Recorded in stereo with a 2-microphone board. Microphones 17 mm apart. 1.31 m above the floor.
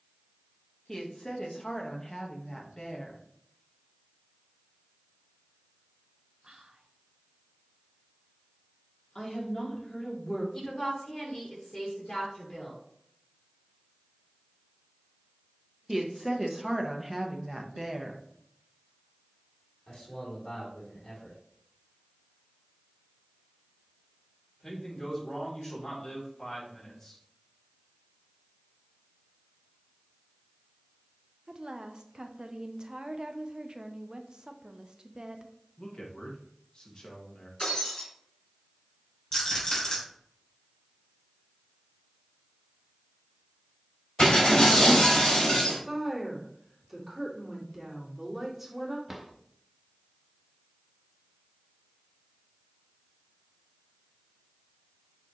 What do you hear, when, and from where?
0.9 s a woman speaking: 30° left (ahead or behind), 1.3 m
6.4 s whispering: 80° right, 1.1 m
9.2 s a woman speaking: 45° left (ahead or behind), 2.5 m
10.5 s a woman speaking: 45° left (ahead or behind), 1.9 m
15.9 s a woman speaking: 15° right (ahead or behind), 1.1 m
19.9 s a man speaking: 85° left, 3 m
24.6 s a man speaking: 40° left (ahead or behind), 3 m
31.5 s a woman speaking: 60° right (ahead or behind), 0.8 m
35.8 s a man speaking: 60° left (ahead or behind), 1.7 m
37.6 s breaking glass: 60° left (ahead or behind), 3 m
39.3 s a rattle: 55° left (ahead or behind), 3.5 m
44.2 s breaking glass: 75° left (ahead or behind), 3 m
45.9 s a woman speaking: 10° right (ahead or behind), 2.5 m
49.1 s a drawer: 10° right (ahead or behind), 0.9 m